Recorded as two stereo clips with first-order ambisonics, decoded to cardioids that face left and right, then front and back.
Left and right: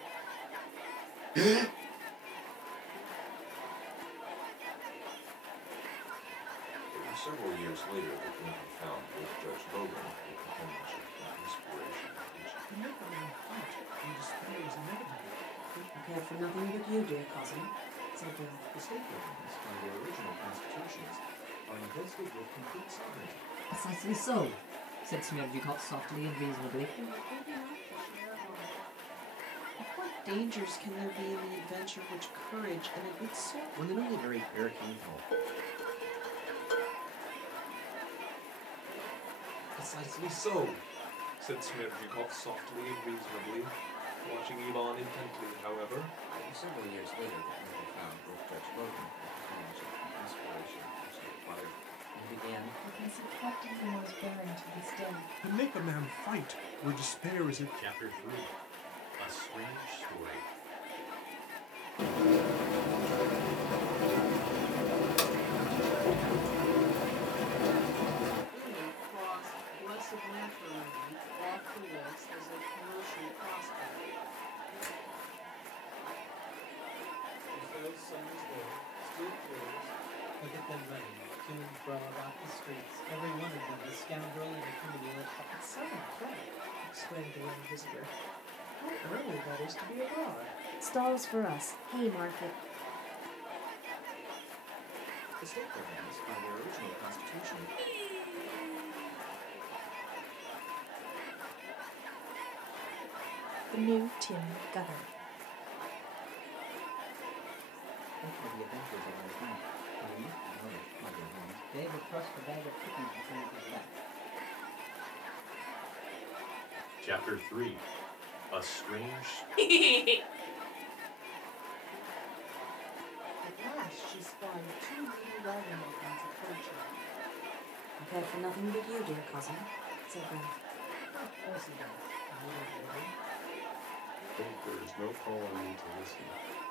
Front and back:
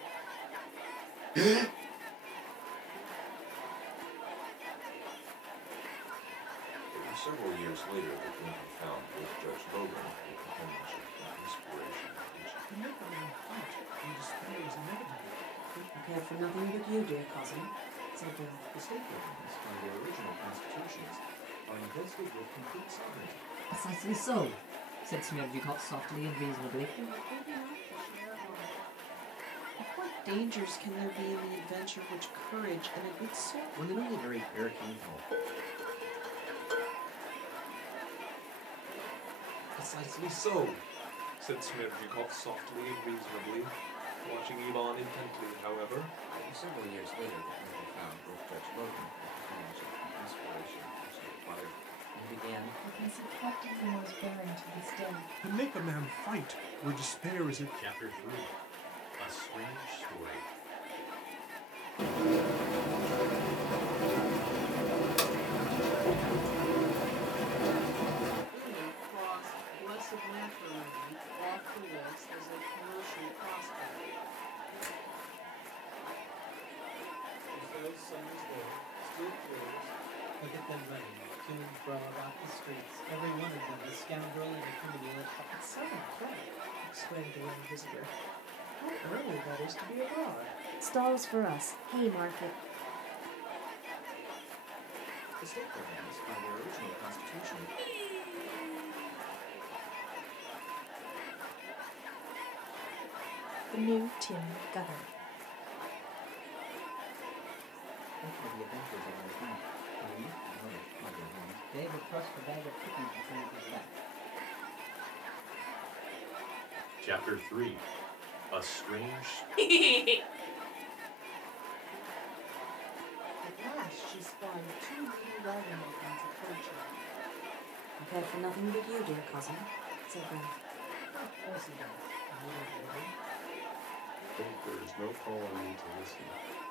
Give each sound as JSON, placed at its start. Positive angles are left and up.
{"t": 1.4, "sound": "a gasp", "azimuth_deg": -135, "distance_m": 0.7}
{"t": 6.9, "sound": "a man speaking", "azimuth_deg": 165, "distance_m": 1.3}
{"t": 12.7, "sound": "a man speaking", "azimuth_deg": -140, "distance_m": 0.6}
{"t": 15.9, "sound": "a woman speaking", "azimuth_deg": 170, "distance_m": 1.0}
{"t": 18.7, "sound": "a man speaking", "azimuth_deg": 175, "distance_m": 0.9}
{"t": 23.7, "sound": "a man speaking", "azimuth_deg": 105, "distance_m": 1.6}
{"t": 27.0, "sound": "a woman speaking", "azimuth_deg": 145, "distance_m": 0.9}
{"t": 29.8, "sound": "a woman speaking", "azimuth_deg": 180, "distance_m": 0.6}
{"t": 33.8, "sound": "a man speaking", "azimuth_deg": -70, "distance_m": 0.5}
{"t": 35.3, "sound": "dishes clattering", "azimuth_deg": 95, "distance_m": 1.3}
{"t": 39.8, "sound": "a man speaking", "azimuth_deg": -175, "distance_m": 0.8}
{"t": 46.4, "sound": "a man speaking", "azimuth_deg": 130, "distance_m": 0.8}
{"t": 52.8, "sound": "a woman speaking", "azimuth_deg": 150, "distance_m": 1.3}
{"t": 55.4, "sound": "a man speaking", "azimuth_deg": 100, "distance_m": 0.5}
{"t": 57.8, "sound": "a man speaking", "azimuth_deg": -90, "distance_m": 1.0}
{"t": 62.0, "sound": "dishes clattering", "azimuth_deg": 75, "distance_m": 0.8}
{"t": 68.5, "sound": "a woman speaking", "azimuth_deg": 180, "distance_m": 1.0}
{"t": 74.8, "sound": "a finger snap", "azimuth_deg": 135, "distance_m": 1.4}
{"t": 77.5, "sound": "a man speaking", "azimuth_deg": 160, "distance_m": 1.2}
{"t": 80.4, "sound": "a man speaking", "azimuth_deg": 165, "distance_m": 1.1}
{"t": 85.5, "sound": "a woman speaking", "azimuth_deg": 165, "distance_m": 1.0}
{"t": 90.8, "sound": "a woman speaking", "azimuth_deg": 160, "distance_m": 0.6}
{"t": 95.4, "sound": "a man speaking", "azimuth_deg": -60, "distance_m": 0.6}
{"t": 97.8, "sound": "singing", "azimuth_deg": -120, "distance_m": 1.0}
{"t": 103.7, "sound": "a woman speaking", "azimuth_deg": -55, "distance_m": 0.5}
{"t": 108.2, "sound": "a man speaking", "azimuth_deg": -55, "distance_m": 0.5}
{"t": 111.7, "sound": "a man speaking", "azimuth_deg": 165, "distance_m": 1.6}
{"t": 117.0, "sound": "a man speaking", "azimuth_deg": 170, "distance_m": 1.1}
{"t": 119.6, "sound": "a giggle", "azimuth_deg": 65, "distance_m": 0.7}
{"t": 123.4, "sound": "a woman speaking", "azimuth_deg": 145, "distance_m": 1.2}
{"t": 128.0, "sound": "a woman speaking", "azimuth_deg": -165, "distance_m": 0.9}
{"t": 131.1, "sound": "a man speaking", "azimuth_deg": 85, "distance_m": 0.9}
{"t": 134.4, "sound": "a man speaking", "azimuth_deg": 95, "distance_m": 1.0}